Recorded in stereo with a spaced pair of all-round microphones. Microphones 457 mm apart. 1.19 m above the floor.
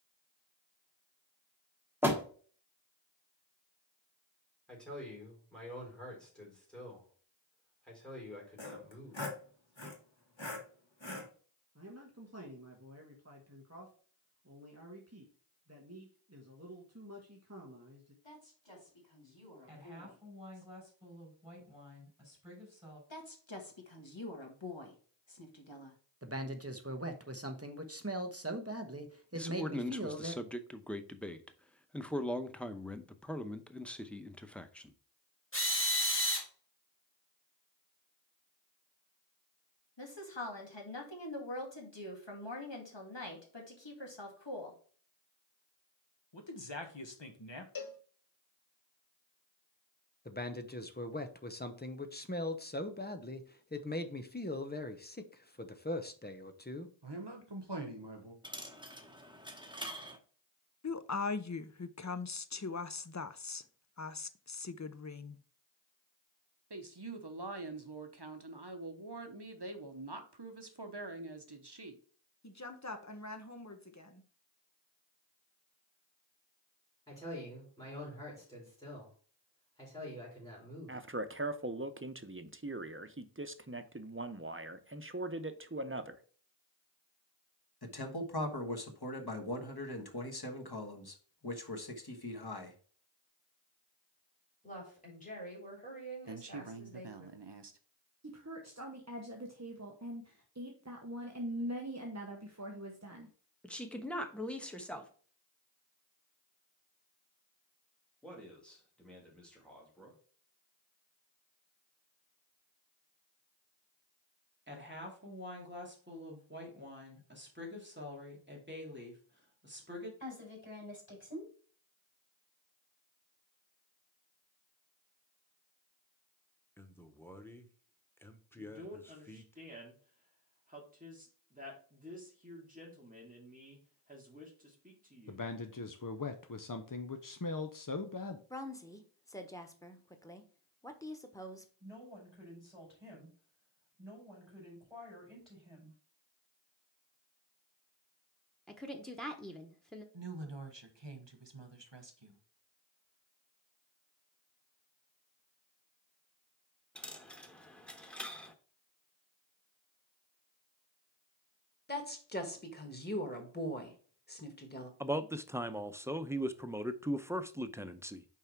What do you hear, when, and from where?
2.0 s a door slam: 5° right (ahead or behind), 1.5 m
4.7 s a man speaking: centre (ahead or behind), 4 m
8.6 s sawing: 75° left (ahead or behind), 2 m
11.8 s a man speaking: 35° right (ahead or behind), 1.4 m
18.2 s a woman speaking: 70° left (ahead or behind), 3.5 m
19.7 s a woman speaking: 5° right (ahead or behind), 4.5 m
23.1 s a woman speaking: 75° left (ahead or behind), 1.7 m
26.2 s a man speaking: 30° right (ahead or behind), 1.0 m
29.3 s a man speaking: 5° left (ahead or behind), 0.7 m
35.5 s a drill: 25° left (ahead or behind), 2.5 m
40.0 s a woman speaking: 65° left (ahead or behind), 2 m
46.3 s a man speaking: 70° left (ahead or behind), 1.3 m
47.8 s a cowbell: 50° left (ahead or behind), 0.7 m
50.2 s a man speaking: 20° left (ahead or behind), 0.8 m
57.0 s a man speaking: 60° right (ahead or behind), 1.1 m
58.4 s a dropped coin: 10° right (ahead or behind), 0.9 m
60.8 s a woman speaking: 40° left (ahead or behind), 0.6 m
66.7 s a woman speaking: 60° right (ahead or behind), 1.1 m
72.4 s a woman speaking: 35° left (ahead or behind), 1.2 m
77.1 s a man speaking: 5° left (ahead or behind), 3.5 m
80.9 s a man speaking: 25° right (ahead or behind), 0.7 m
87.8 s a man speaking: 55° left (ahead or behind), 1.3 m
94.6 s a woman speaking: 15° left (ahead or behind), 3.5 m
96.3 s a man speaking: 60° right (ahead or behind), 0.7 m
98.2 s a woman speaking: 35° right (ahead or behind), 1.0 m
103.6 s a woman speaking: 5° left (ahead or behind), 1.2 m
108.2 s a man speaking: centre (ahead or behind), 2.5 m
114.7 s a woman speaking: 25° right (ahead or behind), 2.5 m
120.2 s a woman speaking: 65° left (ahead or behind), 4 m
126.8 s a man speaking: 5° left (ahead or behind), 1.0 m
128.6 s a man speaking: 15° right (ahead or behind), 2 m
135.3 s a man speaking: 45° left (ahead or behind), 0.6 m
138.5 s a woman speaking: 5° left (ahead or behind), 1.0 m
141.8 s a woman speaking: 5° right (ahead or behind), 4.5 m
148.7 s a woman speaking: centre (ahead or behind), 0.9 m
150.1 s a woman speaking: 65° right (ahead or behind), 1.3 m
156.9 s a dropped coin: 5° left (ahead or behind), 0.8 m
161.9 s a woman speaking: 20° left (ahead or behind), 1.3 m
165.0 s a man speaking: 5° right (ahead or behind), 0.5 m